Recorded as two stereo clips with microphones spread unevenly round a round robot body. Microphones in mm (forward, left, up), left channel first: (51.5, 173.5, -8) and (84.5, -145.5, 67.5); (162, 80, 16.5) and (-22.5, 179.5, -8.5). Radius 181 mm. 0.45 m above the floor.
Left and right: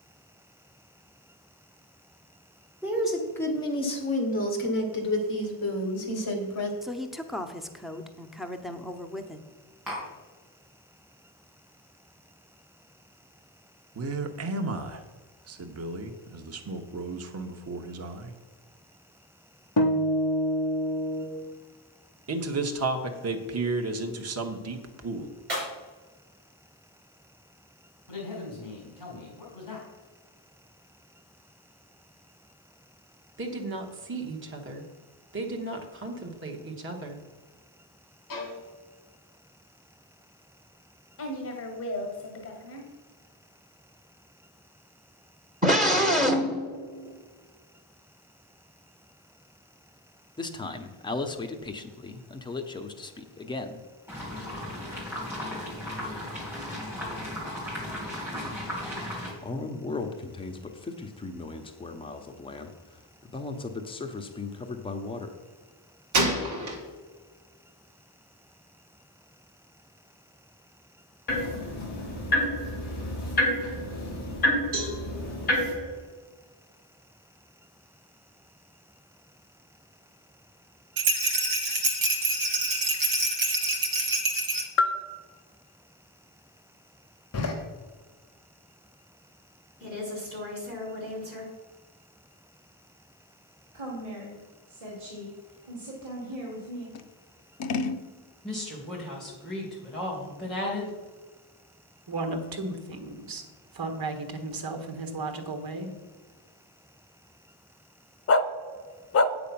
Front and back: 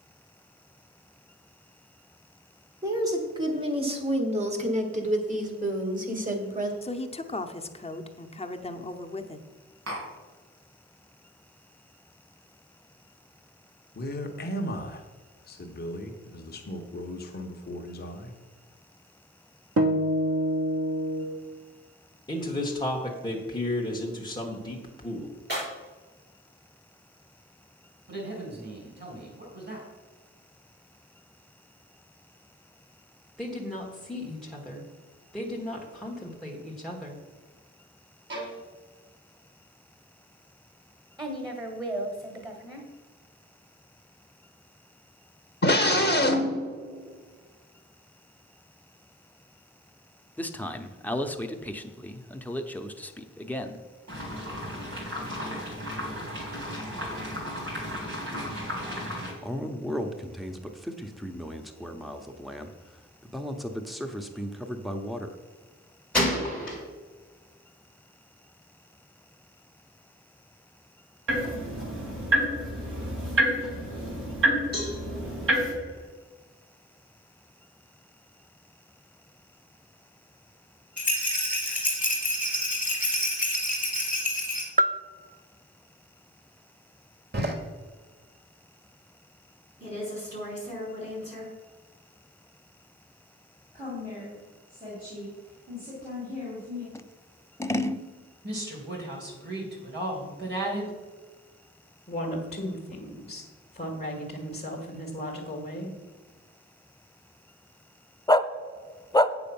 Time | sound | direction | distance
2.8 | a woman speaking | 170° left | 1.3 m
6.8 | a woman speaking | 25° left | 0.8 m
9.9 | tapping | 175° right | 3.5 m
13.9 | a man speaking | 45° right | 0.9 m
19.8 | a guitar | 140° left | 3 m
22.3 | a man speaking | 95° right | 1.0 m
25.5 | breaking glass | 145° right | 4 m
28.1 | a man speaking | 120° left | 4 m
33.4 | a woman speaking | 130° right | 1.2 m
38.3 | a violin | 120° left | 3 m
41.2 | a woman speaking | 90° left | 1.5 m
45.6 | a scream | 10° right | 1.0 m
50.4 | a man speaking | 60° left | 0.8 m
54.1 | boiling | 170° right | 2 m
59.4 | a man speaking | 75° left | 0.8 m
66.1 | a gunshot | 120° right | 1.5 m
71.3 | ticking | 155° left | 3 m
74.7 | a cowbell | 155° right | 2.5 m
81.0 | a rattle | 120° right | 0.9 m
84.8 | a bell | 115° left | 0.7 m
87.3 | a door slam | 130° left | 1.4 m
89.8 | a woman speaking | 150° right | 4.5 m
93.7 | a woman speaking | 130° right | 2 m
97.0 | scissors | 50° left | 0.7 m
98.4 | a woman speaking | 175° left | 2.5 m
102.1 | a woman speaking | 95° right | 1.4 m
108.3 | a dog barking | 45° left | 0.8 m